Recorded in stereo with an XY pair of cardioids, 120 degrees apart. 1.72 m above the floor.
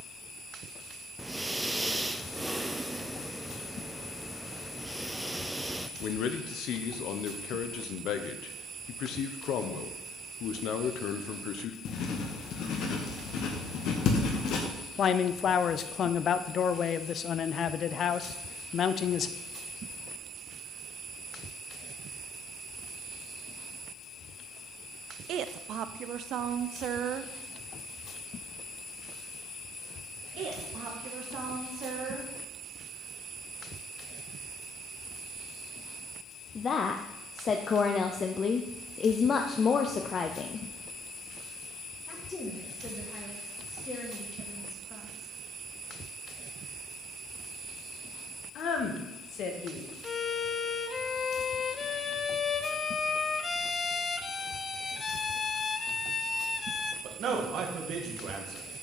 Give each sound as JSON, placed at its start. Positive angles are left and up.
{"t": 1.2, "sound": "breathing", "azimuth_deg": -5, "distance_m": 0.6}
{"t": 6.0, "sound": "a man speaking", "azimuth_deg": 70, "distance_m": 0.9}
{"t": 11.8, "sound": "writing", "azimuth_deg": 70, "distance_m": 1.9}
{"t": 15.0, "sound": "a man speaking", "azimuth_deg": 50, "distance_m": 0.6}
{"t": 25.3, "sound": "a woman speaking", "azimuth_deg": -65, "distance_m": 0.7}
{"t": 30.4, "sound": "a woman speaking", "azimuth_deg": -70, "distance_m": 2.5}
{"t": 36.5, "sound": "a woman speaking", "azimuth_deg": 40, "distance_m": 0.7}
{"t": 42.1, "sound": "a woman speaking", "azimuth_deg": 30, "distance_m": 2.0}
{"t": 48.5, "sound": "a woman speaking", "azimuth_deg": 60, "distance_m": 1.8}
{"t": 50.0, "sound": "a violin", "azimuth_deg": 30, "distance_m": 0.6}
{"t": 57.0, "sound": "a man speaking", "azimuth_deg": -65, "distance_m": 2.0}